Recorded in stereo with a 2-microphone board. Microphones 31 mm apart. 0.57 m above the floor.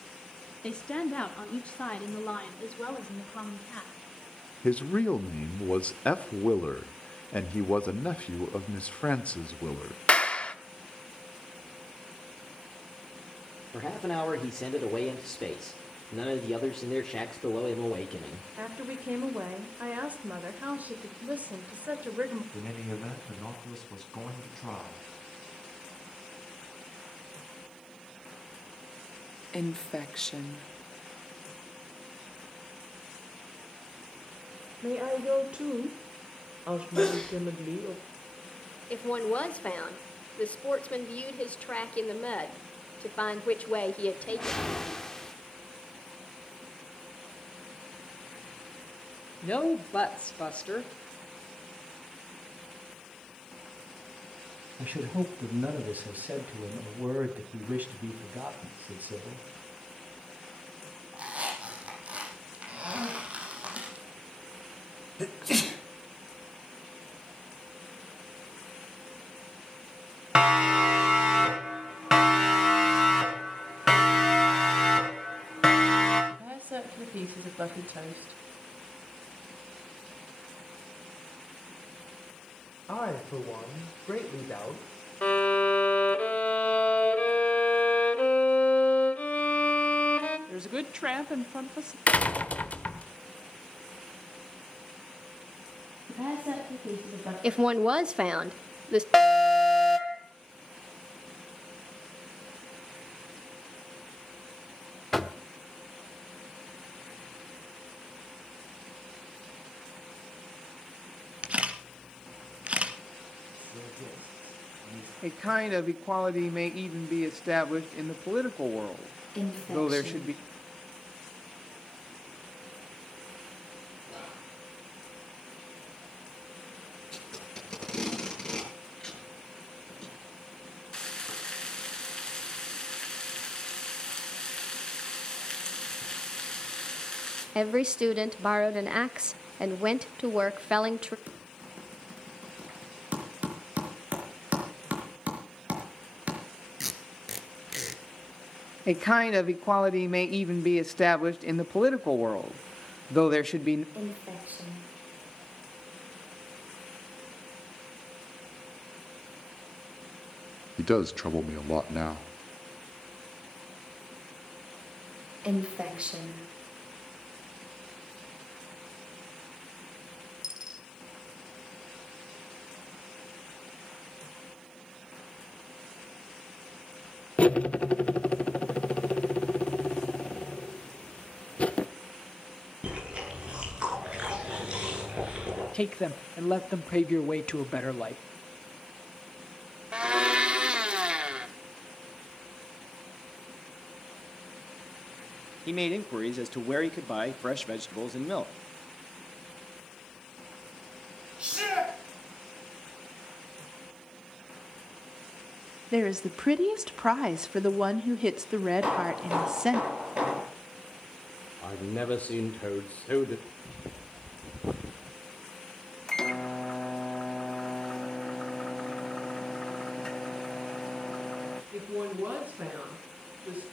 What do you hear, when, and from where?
0.6 s a woman speaking: 30° left (ahead or behind), 1.3 m; by 3.9 s 40° left (ahead or behind), 3 m
4.6 s a man speaking: 45° left (ahead or behind), 1.1 m
10.1 s a clap: 45° left (ahead or behind), 1.2 m
13.7 s a man speaking: 15° left (ahead or behind), 1.9 m
18.6 s a woman speaking: 60° right (ahead or behind), 2.5 m
22.5 s a man speaking: 10° left (ahead or behind), 5.5 m
29.5 s a woman speaking: 20° left (ahead or behind), 0.8 m
34.8 s a woman speaking: 40° right (ahead or behind), 1.8 m
37.0 s a sneeze: 15° left (ahead or behind), 8.5 m
38.9 s a woman speaking: 50° left (ahead or behind), 1.6 m
44.2 s a whoosh: 20° left (ahead or behind), 1.6 m
49.4 s a woman speaking: 45° left (ahead or behind), 1.6 m
54.8 s a man speaking: 65° right (ahead or behind), 3.5 m
61.1 s a squeak: 50° right (ahead or behind), 6.5 m
65.2 s a sneeze: 5° left (ahead or behind), 2.5 m
70.3 s a siren: 30° right (ahead or behind), 7 m; by 76.2 s 10° left (ahead or behind), 9.5 m
76.3 s a woman speaking: 65° right (ahead or behind), 2.5 m
82.9 s a man speaking: 50° left (ahead or behind), 3 m
85.2 s a violin: 50° left (ahead or behind), 1.4 m
90.5 s a woman speaking: 25° right (ahead or behind), 1.1 m
92.1 s a door slam: 55° left (ahead or behind), 1.4 m
96.1 s a woman speaking: 80° right, 5 m
97.4 s a woman speaking: 30° right (ahead or behind), 0.9 m
99.1 s an alarm: 10° left (ahead or behind), 1.7 m
105.1 s knocking: 5° left (ahead or behind), 1.2 m
111.4 s a camera shutter: 45° right (ahead or behind), 1.7 m
113.5 s a man speaking: 70° right (ahead or behind), 7 m
115.2 s a man speaking: 10° right (ahead or behind), 0.8 m
119.3 s a woman speaking: 20° left (ahead or behind), 8 m
124.1 s whispering: 30° right (ahead or behind), 7 m
127.1 s tape being pulled: 20° left (ahead or behind), 8.5 m
130.9 s frying: 20° left (ahead or behind), 4.5 m
137.6 s a woman speaking: 30° right (ahead or behind), 0.7 m
141.3 s typing on a keyboard: 55° right (ahead or behind), 4 m
146.8 s tape being pulled: 5° right (ahead or behind), 1.6 m
148.9 s a man speaking: 15° left (ahead or behind), 0.7 m
153.9 s a woman speaking: 65° right (ahead or behind), 3 m
160.8 s a man speaking: 5° left (ahead or behind), 0.8 m
165.4 s a woman speaking: 35° right (ahead or behind), 3 m
170.4 s a dropped coin: 20° right (ahead or behind), 1.9 m
177.4 s cutlery clinking: 45° left (ahead or behind), 0.7 m
182.8 s chewing: 40° right (ahead or behind), 9.5 m
185.7 s a man speaking: 35° left (ahead or behind), 0.8 m
189.9 s a blender: 30° right (ahead or behind), 1.0 m
195.7 s a man speaking: 10° left (ahead or behind), 0.8 m
201.4 s a shout: 35° right (ahead or behind), 6.5 m
205.9 s a woman speaking: 20° right (ahead or behind), 0.8 m
208.8 s hammering: 40° right (ahead or behind), 10 m
211.6 s a man speaking: 55° left (ahead or behind), 1.6 m
213.5 s breathing: centre (ahead or behind), 0.7 m
216.1 s a microwave: 20° left (ahead or behind), 0.9 m
221.7 s a woman speaking: 85° right, 5.5 m